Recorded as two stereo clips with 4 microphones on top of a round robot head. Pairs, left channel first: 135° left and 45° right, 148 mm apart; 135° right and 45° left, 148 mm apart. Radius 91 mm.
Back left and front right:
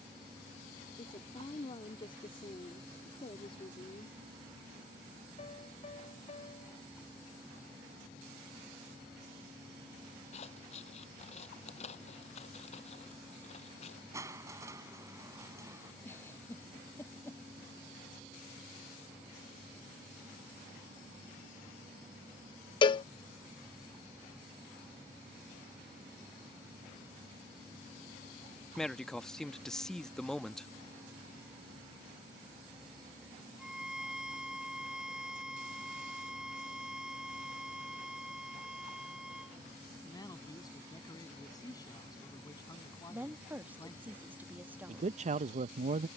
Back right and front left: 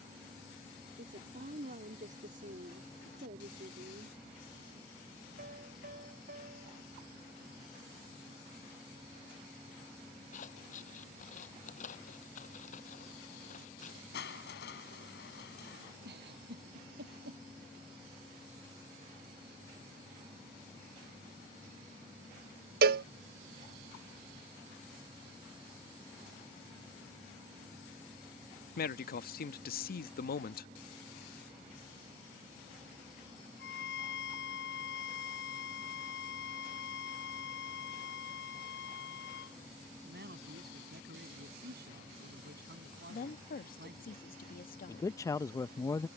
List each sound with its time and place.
1.0 s a woman speaking: 80° left
5.4 s a piano: 80° left
10.3 s scissors: 175° right
14.1 s crushing: 120° right
16.0 s a giggle: 60° left
22.8 s a cowbell: 75° left
28.8 s a man speaking: 140° right
33.6 s a violin: 130° right
40.0 s a man speaking: 70° left
43.1 s a woman speaking: 125° right
44.9 s a man speaking: 70° right